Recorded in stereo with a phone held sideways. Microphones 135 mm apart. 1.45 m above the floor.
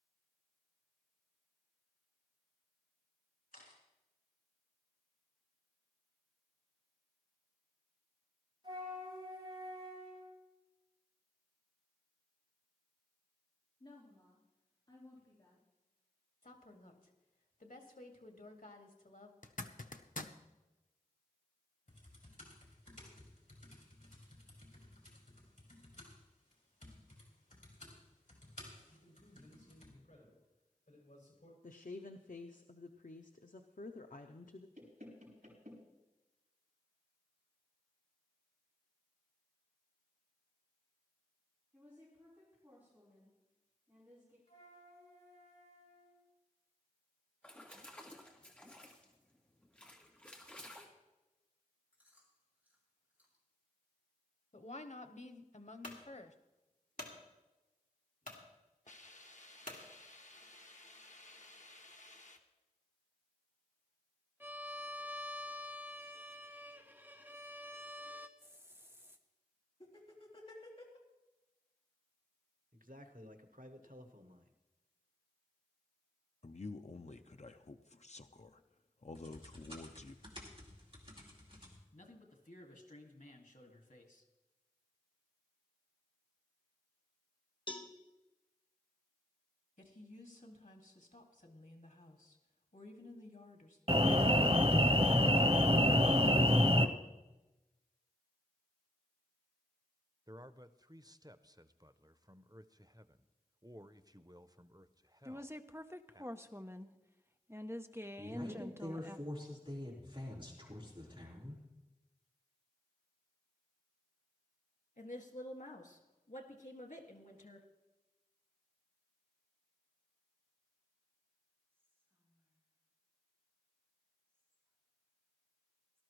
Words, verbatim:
No, Mama, I won't be bad. Supper not. The best way to adore God is to love. But it was support. The shaven face of the priest is a further item to the. He was a perfect horsewoman, and his gait. But why not be among the first? Exactly like a private telephone line. From you only could I hope for succor, although towards you. Nothing but the fear of a strange man showed in her face. Yet he used sometimes to stop suddenly in the house, or even in the yard or something. There are but three steps, says Butler, from earth to heaven, or, if you will, from earth to hell. She was a perfect horsewoman, and as gay and gentle. Their forces they advanced towards the town. And this little mouse, what became of it in winter?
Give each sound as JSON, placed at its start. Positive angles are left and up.
{"t": 3.5, "sound": "a camera shutter", "side_deg": 85, "distance_m": 3.5}
{"t": 8.6, "sound": "a flute", "side_deg": -35, "distance_m": 6.0}
{"t": 13.8, "sound": "a woman speaking", "side_deg": 35, "distance_m": 3.5}
{"t": 16.4, "sound": "a woman speaking", "side_deg": 80, "distance_m": 2.0}
{"t": 19.4, "sound": "a zipper", "side_deg": 75, "distance_m": 0.7}
{"t": 21.9, "sound": "typing on a keyboard", "side_deg": 70, "distance_m": 3.0}
{"t": 28.9, "sound": "a man speaking", "side_deg": 75, "distance_m": 7.0}
{"t": 31.6, "sound": "a woman speaking", "side_deg": 75, "distance_m": 0.6}
{"t": 34.8, "sound": "knocking", "side_deg": -80, "distance_m": 4.0}
{"t": 41.7, "sound": "a woman speaking", "side_deg": -15, "distance_m": 4.0}
{"t": 44.5, "sound": "a flute", "side_deg": 50, "distance_m": 2.5}
{"t": 47.4, "sound": "a splash", "side_deg": 10, "distance_m": 1.6}
{"t": 51.9, "sound": "chewing", "side_deg": -10, "distance_m": 4.5}
{"t": 54.5, "sound": "a woman speaking", "side_deg": 55, "distance_m": 0.9}
{"t": 55.8, "sound": "a clunk", "side_deg": 70, "distance_m": 2.0}
{"t": 58.9, "sound": "a hiss", "side_deg": 60, "distance_m": 1.0}
{"t": 64.4, "sound": "a violin", "side_deg": -15, "distance_m": 0.7}
{"t": 68.4, "sound": "a hiss", "side_deg": -15, "distance_m": 0.7}
{"t": 69.8, "sound": "laughter", "side_deg": 45, "distance_m": 3.5}
{"t": 72.7, "sound": "a man speaking", "side_deg": -80, "distance_m": 1.0}
{"t": 76.4, "sound": "a man speaking", "side_deg": 55, "distance_m": 0.5}
{"t": 79.2, "sound": "typing on a keyboard", "side_deg": -40, "distance_m": 2.5}
{"t": 81.9, "sound": "a man speaking", "side_deg": 75, "distance_m": 1.9}
{"t": 87.7, "sound": "a cowbell", "side_deg": 35, "distance_m": 1.1}
{"t": 89.8, "sound": "a woman speaking", "side_deg": 80, "distance_m": 2.0}
{"t": 93.9, "sound": "an alarm", "side_deg": -45, "distance_m": 0.7}
{"t": 100.3, "sound": "a man speaking", "side_deg": -30, "distance_m": 0.5}
{"t": 105.2, "sound": "a woman speaking", "side_deg": -20, "distance_m": 0.7}
{"t": 108.2, "sound": "a man speaking", "side_deg": -40, "distance_m": 4.0}
{"t": 115.0, "sound": "a woman speaking", "side_deg": 70, "distance_m": 1.9}
{"t": 121.7, "sound": "whispering", "side_deg": -15, "distance_m": 7.5}